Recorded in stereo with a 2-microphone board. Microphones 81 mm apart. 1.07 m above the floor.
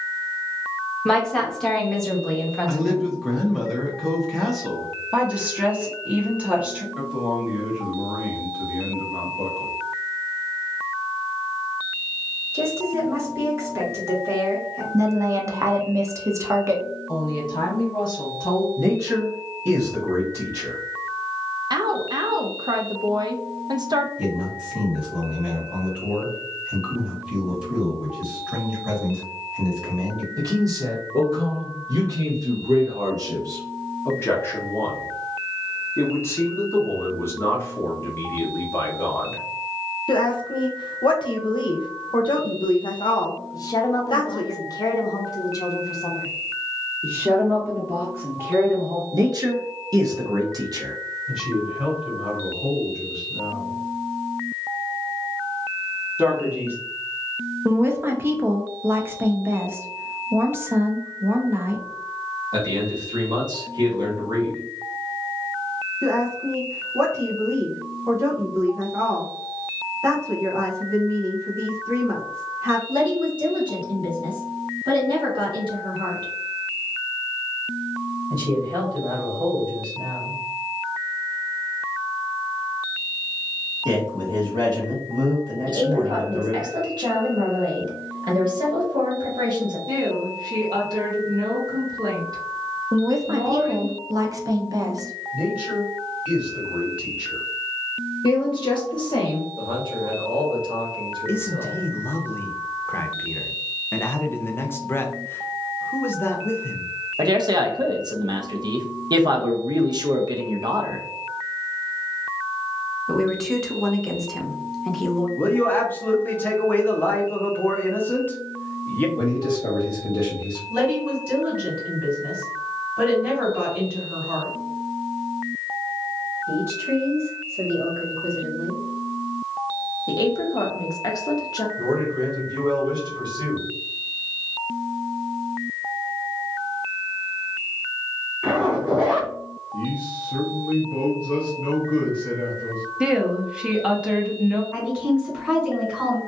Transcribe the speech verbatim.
Mike sat staring miserably in front I of lived him. with grandmother at Cove Castle. My distress even touched her. Kept along the edge of the moraine to the end of Mount Buckley. Just as it must be expected, the fair at Ned Land hadn't missed his target. Only a timely rustle told nature is the great teacher. Ow, ow, cried the boy, and started. He had not seen this lonely man upon the tour, and could not feel the thrill which his strange presence and his commanding. The king said, O'Connell, you came through great hardships. Objection one. It would seem that the woman was not formed immediately by God. You ask me, what do you believe? Or don't you believe at all? You shut him up in That's a box and carried him home to the children for supper. You shut him up in a box and carried him home. Nature is the great teacher. And she had helped him out of a hole just now. Socrates. When with my people, like Spain best, warm sun, warm night. At the end of three months, he had learned to read. You ask me, what do you believe? Or don't you believe at all? That's what your eyes have been meaning for these three months. Have Letty was diligent in business, but it never got into her heart. And she had helped him out of a hole just now. Dick, with his regiment, moved the next the morning up the river. Excellent jam and marmalade, and there were several foreign preparations of. Still, she uttered no complaint. When with my Maureen. People, like Spain best. Nature is the great teacher. Feelings just the same. The hunter had all the talking to himself. Isn't he lovely? Cried Peter, and added in the next breath, who is that with him? I dare say I could, said the master thief, if I were really sure of getting your daughter. But we were two to one against him, and he looked. Will you absolutely take away the life of a poor innocent? Yet when he discovered his condition, he. Letty was diligent in business, but it never got into her heart. Beech trees, said the ogre inquisitively. The apricot makes excellent jam. Nor did Granton Buell wish to pursue. He certainly bodes us no good, said Athos. Still, she uttered no. I became surprisingly calm.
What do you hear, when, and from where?
1.1 s a woman speaking: 5° left (ahead or behind), 1.1 m
2.7 s a man speaking: centre (ahead or behind), 0.5 m
5.1 s a woman speaking: 15° right (ahead or behind), 0.8 m
7.0 s a man speaking: 5° right (ahead or behind), 1.5 m
12.5 s a woman speaking: 35° right (ahead or behind), 1.2 m
14.9 s a woman speaking: 40° right (ahead or behind), 0.6 m
17.1 s a woman speaking: 60° left (ahead or behind), 0.8 m
18.8 s a man speaking: 35° right (ahead or behind), 0.9 m
21.7 s a woman speaking: 60° right (ahead or behind), 0.5 m
24.2 s a man speaking: 20° right (ahead or behind), 1.7 m
30.4 s a man speaking: 45° right (ahead or behind), 1.1 m
34.0 s a man speaking: 30° left (ahead or behind), 0.9 m
40.1 s a woman speaking: 75° left (ahead or behind), 0.7 m
43.5 s a woman speaking: 50° left (ahead or behind), 0.8 m
47.0 s a woman speaking: 25° right (ahead or behind), 0.8 m
49.1 s a man speaking: 50° right (ahead or behind), 0.5 m
51.3 s a man speaking: 15° right (ahead or behind), 1.8 m
56.2 s a man speaking: 25° right (ahead or behind), 0.9 m
57.6 s a woman speaking: 30° right (ahead or behind), 0.5 m
62.5 s a man speaking: 65° right (ahead or behind), 1.3 m
66.0 s a woman speaking: 35° right (ahead or behind), 0.7 m
72.9 s a woman speaking: 90° right, 1.7 m
78.3 s a man speaking: 65° right (ahead or behind), 1.7 m
83.8 s a man speaking: 70° right (ahead or behind), 1.3 m
85.7 s a woman speaking: 65° right (ahead or behind), 1.3 m
89.9 s a woman speaking: 60° right (ahead or behind), 1.2 m
92.9 s a woman speaking: 45° right (ahead or behind), 0.6 m
95.3 s a man speaking: 15° right (ahead or behind), 1.7 m
98.2 s a woman speaking: 80° left, 0.7 m
99.6 s a man speaking: 70° right (ahead or behind), 1.3 m
101.3 s a man speaking: 30° left (ahead or behind), 0.5 m
107.2 s a man speaking: 60° right (ahead or behind), 0.6 m
113.1 s a woman speaking: 5° left (ahead or behind), 0.7 m
115.4 s a man speaking: 20° left (ahead or behind), 0.6 m
119.2 s a man speaking: 65° left (ahead or behind), 0.9 m
120.7 s a woman speaking: 15° right (ahead or behind), 1.8 m
126.5 s a woman speaking: 35° right (ahead or behind), 1.2 m
130.1 s a woman speaking: 50° left (ahead or behind), 0.7 m
131.8 s a man speaking: 65° right (ahead or behind), 1.6 m
138.4 s a zipper: 15° right (ahead or behind), 1.9 m
139.7 s a man speaking: 10° left (ahead or behind), 0.9 m
143.0 s a woman speaking: 10° right (ahead or behind), 0.6 m
144.7 s a woman speaking: 15° right (ahead or behind), 1.9 m